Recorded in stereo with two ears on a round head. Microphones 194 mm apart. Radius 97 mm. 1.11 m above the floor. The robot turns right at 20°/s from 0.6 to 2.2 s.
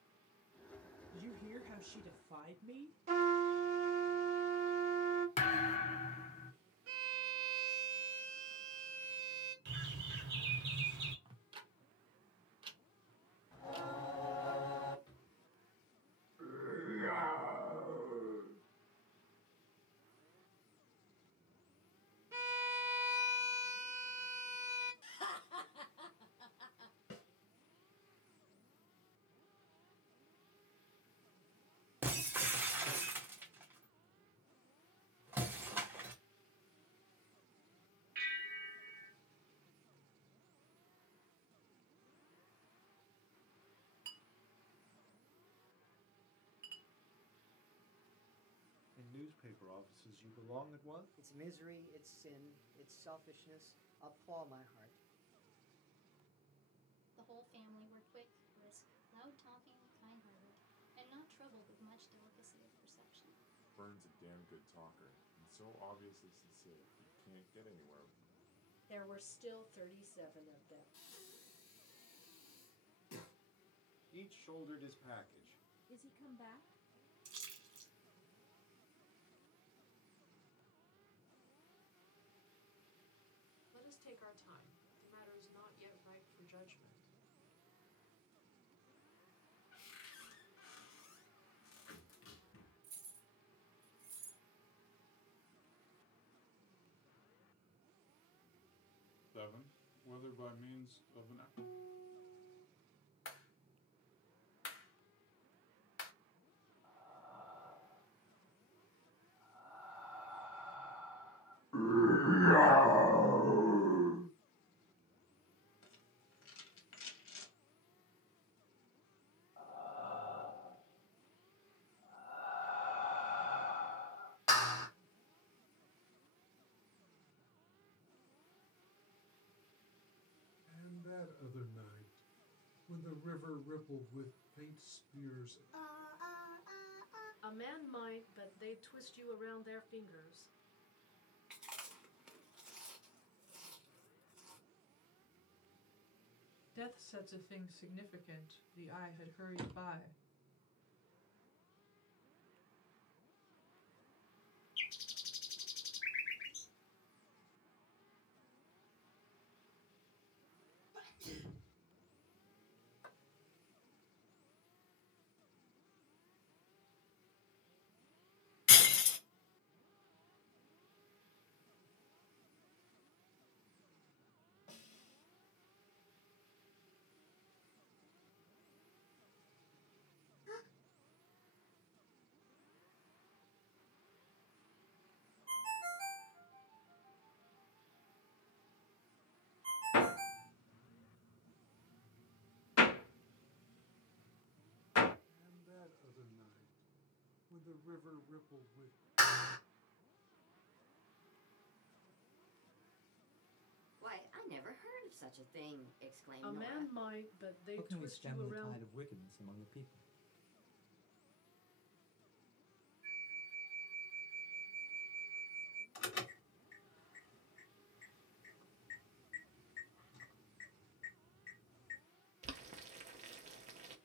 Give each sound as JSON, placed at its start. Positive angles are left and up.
{"t": 1.1, "sound": "a woman speaking", "side_deg": -15, "distance_m": 0.6}
{"t": 3.1, "sound": "a trumpet", "side_deg": -35, "distance_m": 1.0}
{"t": 5.4, "sound": "a thud", "side_deg": 30, "distance_m": 0.7}
{"t": 6.9, "sound": "a violin", "side_deg": -70, "distance_m": 1.0}
{"t": 9.7, "sound": "a bird", "side_deg": -50, "distance_m": 1.3}
{"t": 11.2, "sound": "ticking", "side_deg": -20, "distance_m": 0.6}
{"t": 13.5, "sound": "singing", "side_deg": 15, "distance_m": 1.5}
{"t": 15.1, "sound": "a drawer", "side_deg": 20, "distance_m": 1.0}
{"t": 16.4, "sound": "a scream", "side_deg": -5, "distance_m": 1.6}
{"t": 22.3, "sound": "a violin", "side_deg": -15, "distance_m": 0.9}
{"t": 25.0, "sound": "laughter", "side_deg": 25, "distance_m": 0.5}
{"t": 27.1, "sound": "a snare drum", "side_deg": 60, "distance_m": 1.6}
{"t": 32.0, "sound": "breaking glass", "side_deg": -10, "distance_m": 0.8}
{"t": 38.1, "sound": "a bell", "side_deg": -45, "distance_m": 0.8}
{"t": 44.0, "sound": "a clink", "side_deg": -50, "distance_m": 0.8}
{"t": 49.0, "sound": "a man speaking", "side_deg": 0, "distance_m": 1.0}
{"t": 51.2, "sound": "a man speaking", "side_deg": -15, "distance_m": 0.9}
{"t": 57.2, "sound": "a woman speaking", "side_deg": -30, "distance_m": 0.9}
{"t": 63.8, "sound": "a man speaking", "side_deg": 15, "distance_m": 0.6}
{"t": 68.9, "sound": "a woman speaking", "side_deg": 30, "distance_m": 1.0}
{"t": 70.9, "sound": "breathing", "side_deg": 70, "distance_m": 1.4}
{"t": 74.1, "sound": "a man speaking", "side_deg": 25, "distance_m": 1.0}
{"t": 75.9, "sound": "a woman speaking", "side_deg": 20, "distance_m": 0.8}
{"t": 77.2, "sound": "a splash", "side_deg": -60, "distance_m": 1.5}
{"t": 83.7, "sound": "a woman speaking", "side_deg": 80, "distance_m": 1.5}
{"t": 89.7, "sound": "a cupboard door", "side_deg": 65, "distance_m": 1.0}
{"t": 92.8, "sound": "keys jangling", "side_deg": -75, "distance_m": 1.1}
{"t": 99.3, "sound": "a man speaking", "side_deg": 30, "distance_m": 1.0}
{"t": 101.6, "sound": "a guitar", "side_deg": 65, "distance_m": 1.7}
{"t": 103.2, "sound": "a clap", "side_deg": 60, "distance_m": 1.2}
{"t": 106.8, "sound": "breathing", "side_deg": -5, "distance_m": 1.6}
{"t": 111.7, "sound": "a scream", "side_deg": 15, "distance_m": 1.6}
{"t": 115.8, "sound": "a rattle", "side_deg": 60, "distance_m": 1.4}
{"t": 119.6, "sound": "breathing", "side_deg": 35, "distance_m": 0.8}
{"t": 124.5, "sound": "a clap", "side_deg": 15, "distance_m": 1.5}
{"t": 130.7, "sound": "a man speaking", "side_deg": 30, "distance_m": 1.2}
{"t": 135.7, "sound": "singing", "side_deg": 85, "distance_m": 1.1}
{"t": 137.4, "sound": "a woman speaking", "side_deg": 60, "distance_m": 1.2}
{"t": 141.5, "sound": "chewing", "side_deg": -5, "distance_m": 0.9}
{"t": 146.8, "sound": "a woman speaking", "side_deg": 60, "distance_m": 1.5}
{"t": 149.6, "sound": "a door slam", "side_deg": -25, "distance_m": 0.5}
{"t": 154.8, "sound": "a bird", "side_deg": 70, "distance_m": 1.2}
{"t": 160.9, "sound": "a sneeze", "side_deg": -20, "distance_m": 0.8}
{"t": 163.0, "sound": "footsteps", "side_deg": 50, "distance_m": 1.7}
{"t": 168.7, "sound": "breaking glass", "side_deg": 60, "distance_m": 0.6}
{"t": 174.7, "sound": "a snare drum", "side_deg": 35, "distance_m": 1.1}
{"t": 180.5, "sound": "a gasp", "side_deg": 30, "distance_m": 1.1}
{"t": 185.5, "sound": "a ringtone", "side_deg": -25, "distance_m": 0.7}
{"t": 189.9, "sound": "hammering", "side_deg": 80, "distance_m": 0.8}
{"t": 195.3, "sound": "a man speaking", "side_deg": -15, "distance_m": 1.1}
{"t": 199.2, "sound": "a clap", "side_deg": 75, "distance_m": 1.7}
{"t": 204.0, "sound": "a woman speaking", "side_deg": -50, "distance_m": 1.1}
{"t": 206.4, "sound": "a woman speaking", "side_deg": 55, "distance_m": 1.0}
{"t": 207.8, "sound": "a man speaking", "side_deg": 25, "distance_m": 0.6}
{"t": 213.0, "sound": "a flute", "side_deg": -85, "distance_m": 0.7}
{"t": 215.9, "sound": "an alarm", "side_deg": 65, "distance_m": 1.5}
{"t": 222.4, "sound": "boiling", "side_deg": -35, "distance_m": 0.7}